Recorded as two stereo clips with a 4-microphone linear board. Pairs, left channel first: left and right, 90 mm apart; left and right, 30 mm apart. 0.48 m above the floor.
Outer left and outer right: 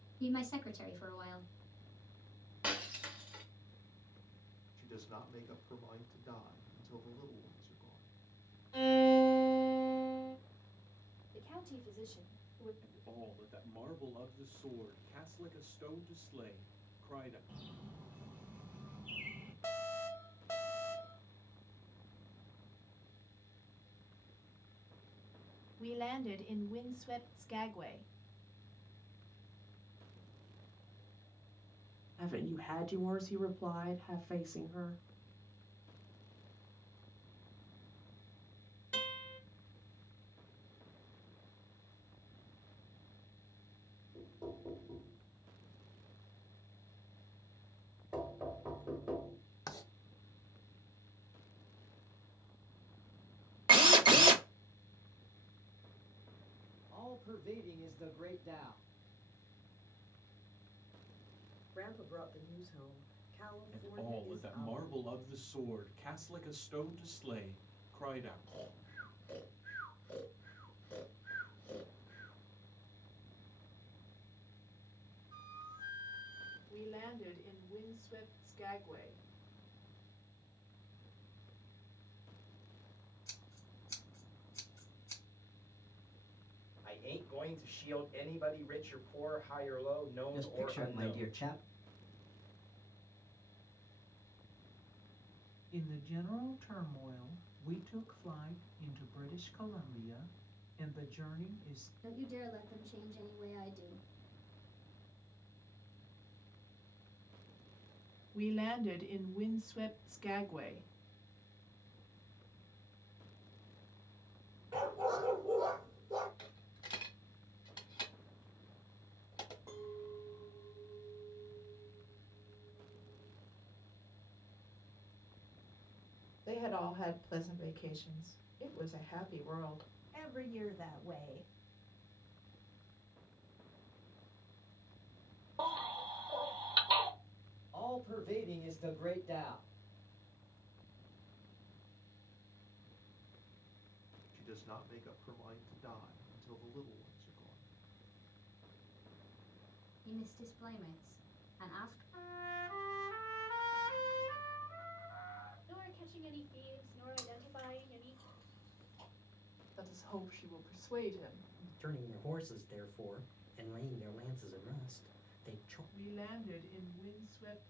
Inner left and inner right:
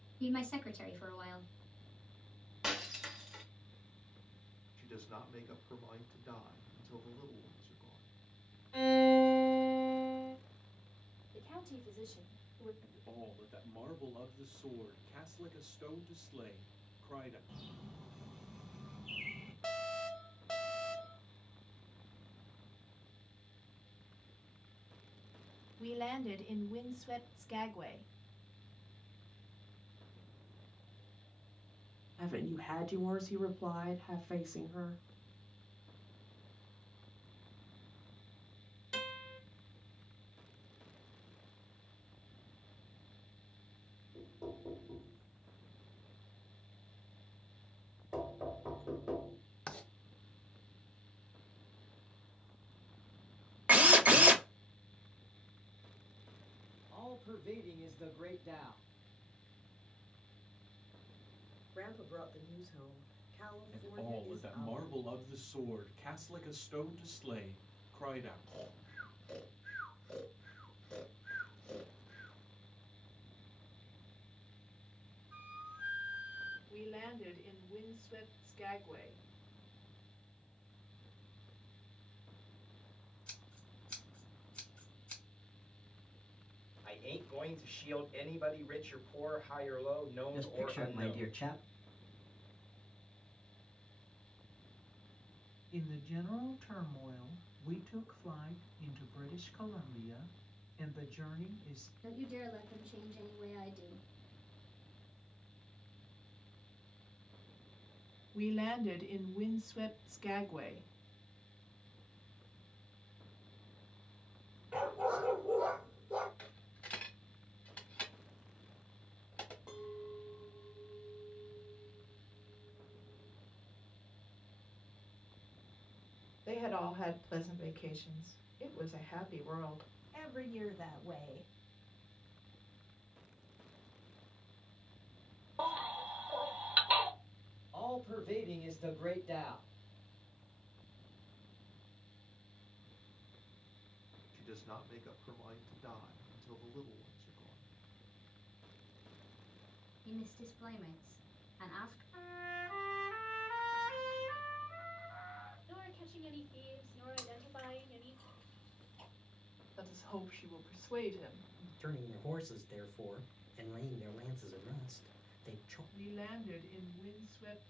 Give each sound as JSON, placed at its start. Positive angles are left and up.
{"t": 0.2, "sound": "a woman speaking", "side_deg": 40, "distance_m": 1.8}
{"t": 2.6, "sound": "breaking glass", "side_deg": -15, "distance_m": 0.8}
{"t": 4.8, "sound": "a man speaking", "side_deg": 45, "distance_m": 1.0}
{"t": 8.7, "sound": "a violin", "side_deg": 50, "distance_m": 1.7}
{"t": 11.3, "sound": "a woman speaking", "side_deg": 15, "distance_m": 1.4}
{"t": 12.8, "sound": "a man speaking", "side_deg": -25, "distance_m": 0.8}
{"t": 17.5, "sound": "a bird", "side_deg": -15, "distance_m": 0.6}
{"t": 19.6, "sound": "an alarm", "side_deg": 30, "distance_m": 0.6}
{"t": 25.8, "sound": "a woman speaking", "side_deg": 5, "distance_m": 0.7}
{"t": 32.2, "sound": "a woman speaking", "side_deg": -5, "distance_m": 0.7}
{"t": 38.9, "sound": "a guitar", "side_deg": 15, "distance_m": 1.2}
{"t": 44.1, "sound": "knocking", "side_deg": -15, "distance_m": 0.7}
{"t": 49.7, "sound": "writing", "side_deg": 40, "distance_m": 0.5}
{"t": 53.7, "sound": "a drill", "side_deg": -65, "distance_m": 0.7}
{"t": 56.9, "sound": "a man speaking", "side_deg": -35, "distance_m": 1.2}
{"t": 61.8, "sound": "a woman speaking", "side_deg": 10, "distance_m": 0.8}
{"t": 63.7, "sound": "a man speaking", "side_deg": -5, "distance_m": 1.0}
{"t": 68.5, "sound": "snoring", "side_deg": 25, "distance_m": 0.8}
{"t": 75.3, "sound": "a flute", "side_deg": -65, "distance_m": 0.6}
{"t": 76.7, "sound": "a woman speaking", "side_deg": 30, "distance_m": 1.7}
{"t": 83.3, "sound": "scissors", "side_deg": 35, "distance_m": 1.8}
{"t": 86.8, "sound": "a man speaking", "side_deg": 30, "distance_m": 1.8}
{"t": 90.3, "sound": "a man speaking", "side_deg": 45, "distance_m": 1.9}
{"t": 95.7, "sound": "a woman speaking", "side_deg": 25, "distance_m": 1.7}
{"t": 102.0, "sound": "a woman speaking", "side_deg": -40, "distance_m": 1.4}
{"t": 108.3, "sound": "a woman speaking", "side_deg": -10, "distance_m": 0.7}
{"t": 114.7, "sound": "a dog barking", "side_deg": -50, "distance_m": 1.2}
{"t": 116.4, "sound": "a dropped coin", "side_deg": 60, "distance_m": 1.0}
{"t": 119.7, "sound": "a clink", "side_deg": -30, "distance_m": 0.7}
{"t": 126.5, "sound": "a woman speaking", "side_deg": 55, "distance_m": 1.3}
{"t": 130.1, "sound": "a woman speaking", "side_deg": 15, "distance_m": 0.9}
{"t": 135.6, "sound": "a baby crying", "side_deg": -55, "distance_m": 0.8}
{"t": 137.7, "sound": "a man speaking", "side_deg": 35, "distance_m": 1.8}
{"t": 144.3, "sound": "a man speaking", "side_deg": 25, "distance_m": 0.7}
{"t": 150.1, "sound": "a woman speaking", "side_deg": 30, "distance_m": 1.8}
{"t": 152.1, "sound": "a trumpet", "side_deg": 40, "distance_m": 1.9}
{"t": 155.7, "sound": "a woman speaking", "side_deg": 30, "distance_m": 1.8}
{"t": 157.2, "sound": "chewing", "side_deg": 40, "distance_m": 1.3}
{"t": 159.8, "sound": "a woman speaking", "side_deg": 40, "distance_m": 1.6}
{"t": 161.8, "sound": "a man speaking", "side_deg": 10, "distance_m": 1.1}
{"t": 165.9, "sound": "a woman speaking", "side_deg": 30, "distance_m": 1.8}